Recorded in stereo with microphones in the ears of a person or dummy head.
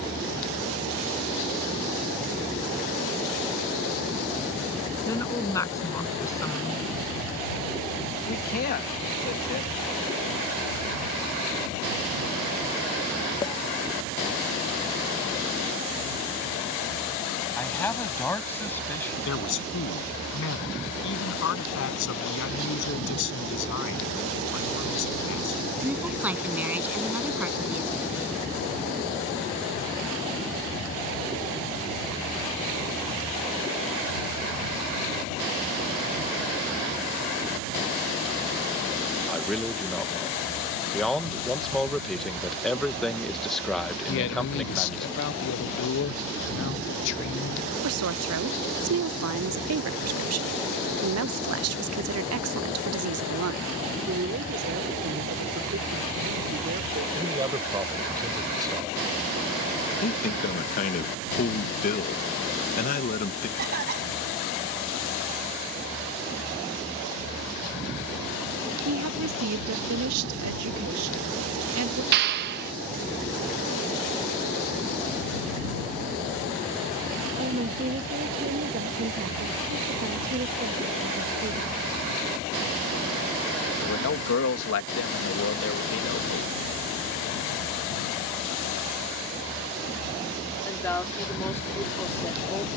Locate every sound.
5.0 s a woman speaking: 15° left (ahead or behind)
8.2 s a man speaking: 50° left (ahead or behind)
13.4 s a clink: 25° left (ahead or behind)
17.6 s a man speaking: 10° left (ahead or behind)
19.2 s a man speaking: 70° left (ahead or behind)
25.8 s a woman speaking: 10° right (ahead or behind)
39.3 s a man speaking: centre (ahead or behind)
44.1 s a man speaking: 70° left (ahead or behind)
47.8 s a woman speaking: 75° right (ahead or behind)
54.0 s a woman speaking: 55° right (ahead or behind)
57.1 s a man speaking: 20° right (ahead or behind)
60.0 s a man speaking: 45° left (ahead or behind)
63.6 s a cough: 50° right (ahead or behind)
68.8 s a woman speaking: 85° right
72.1 s a clap: 55° right (ahead or behind)
77.4 s a woman speaking: 50° right (ahead or behind)
83.8 s a man speaking: 70° left (ahead or behind)
90.7 s a woman speaking: 15° left (ahead or behind)